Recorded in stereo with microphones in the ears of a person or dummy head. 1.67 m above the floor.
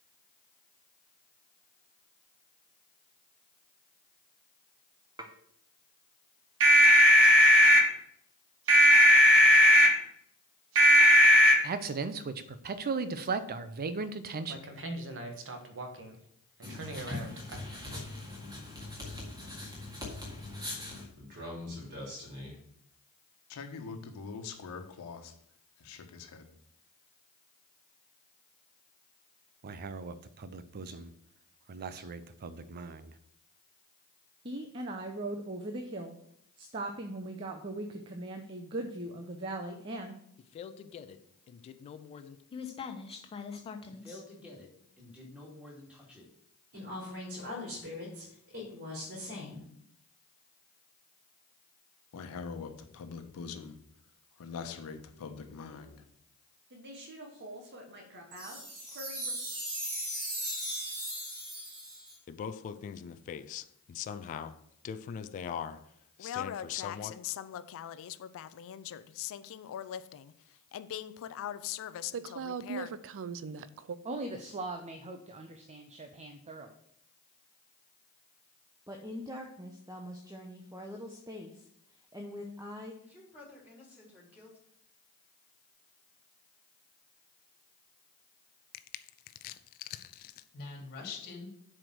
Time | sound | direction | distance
5.2 | dishes clattering | 20° right (ahead or behind) | 0.7 m
6.6 | an alarm | 70° right (ahead or behind) | 2 m
11.6 | a man speaking | 45° right (ahead or behind) | 0.6 m
14.5 | a man speaking | 60° right (ahead or behind) | 1.5 m
16.6 | writing | 15° right (ahead or behind) | 1.9 m
21.2 | a man speaking | 50° right (ahead or behind) | 4 m
23.5 | a man speaking | 75° left (ahead or behind) | 1.3 m
29.6 | a man speaking | 50° right (ahead or behind) | 0.6 m
34.5 | a woman speaking | 20° right (ahead or behind) | 0.5 m
40.4 | a man speaking | 30° left (ahead or behind) | 0.7 m
42.5 | a woman speaking | 30° left (ahead or behind) | 1.2 m
43.9 | a man speaking | 5° right (ahead or behind) | 2.5 m
46.7 | a woman speaking | 50° right (ahead or behind) | 4 m
52.1 | a man speaking | 75° left (ahead or behind) | 1.2 m
56.7 | a woman speaking | 50° right (ahead or behind) | 1.6 m
58.3 | a chime | 45° right (ahead or behind) | 3 m
62.3 | a man speaking | 45° left (ahead or behind) | 0.6 m
66.2 | a woman speaking | 75° left (ahead or behind) | 0.7 m
72.1 | a woman speaking | 60° right (ahead or behind) | 0.5 m
74.0 | a woman speaking | 30° right (ahead or behind) | 0.6 m
78.9 | a woman speaking | 15° right (ahead or behind) | 0.8 m
83.0 | a woman speaking | 5° right (ahead or behind) | 3.5 m
88.7 | crushing | 50° left (ahead or behind) | 0.6 m
90.5 | a woman speaking | 55° left (ahead or behind) | 3 m